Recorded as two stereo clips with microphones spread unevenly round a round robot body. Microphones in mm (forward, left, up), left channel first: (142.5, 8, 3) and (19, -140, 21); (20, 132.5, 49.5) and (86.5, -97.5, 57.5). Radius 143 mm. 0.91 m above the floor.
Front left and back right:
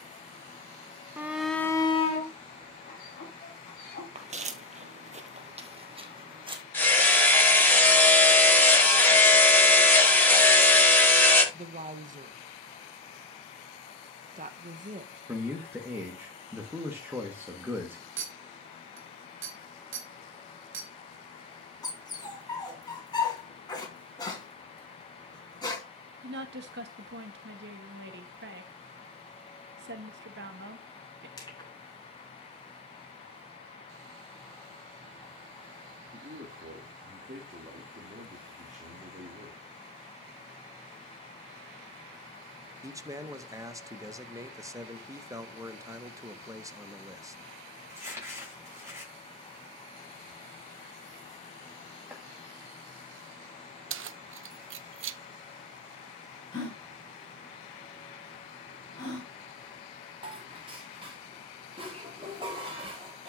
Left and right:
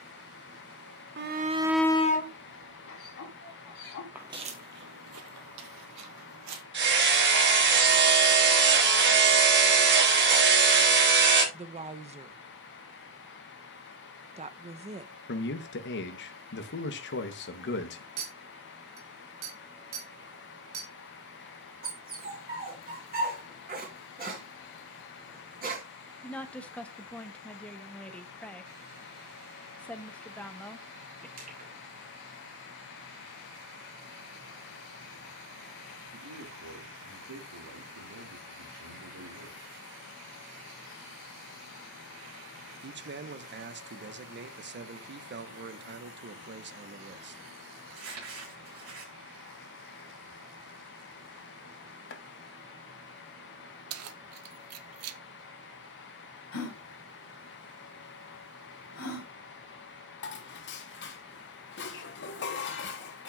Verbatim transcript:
The Wowzer. That was it. From youth to age, the foolish choice of goods. Do not discuss the point, my dear young lady, pray, said Mister Brownlow. The deed of court and faithful life the Lord is teaching the very word. Each man was asked to designate the seven he felt were entitled to a place on the list.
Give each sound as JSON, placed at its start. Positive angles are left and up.
{"t": 1.2, "sound": "a shout", "azimuth_deg": -50, "distance_m": 1.0}
{"t": 4.2, "sound": "footsteps", "azimuth_deg": -150, "distance_m": 1.1}
{"t": 6.7, "sound": "hammering", "azimuth_deg": -30, "distance_m": 6.5}
{"t": 11.5, "sound": "a woman speaking", "azimuth_deg": -120, "distance_m": 0.7}
{"t": 15.3, "sound": "a man speaking", "azimuth_deg": 145, "distance_m": 1.0}
{"t": 18.2, "sound": "a clink", "azimuth_deg": -115, "distance_m": 2.0}
{"t": 21.8, "sound": "a dog barking", "azimuth_deg": -20, "distance_m": 3.5}
{"t": 26.2, "sound": "a woman speaking", "azimuth_deg": -170, "distance_m": 0.8}
{"t": 31.4, "sound": "crushing", "azimuth_deg": -20, "distance_m": 7.0}
{"t": 36.1, "sound": "a man speaking", "azimuth_deg": -80, "distance_m": 2.0}
{"t": 42.8, "sound": "a man speaking", "azimuth_deg": -55, "distance_m": 1.1}
{"t": 47.9, "sound": "crumpling", "azimuth_deg": -55, "distance_m": 6.0}
{"t": 52.1, "sound": "chopping", "azimuth_deg": 145, "distance_m": 1.1}
{"t": 53.9, "sound": "keys jangling", "azimuth_deg": -115, "distance_m": 0.5}
{"t": 56.5, "sound": "a gasp", "azimuth_deg": 125, "distance_m": 4.5}
{"t": 60.2, "sound": "dishes clattering", "azimuth_deg": 155, "distance_m": 1.0}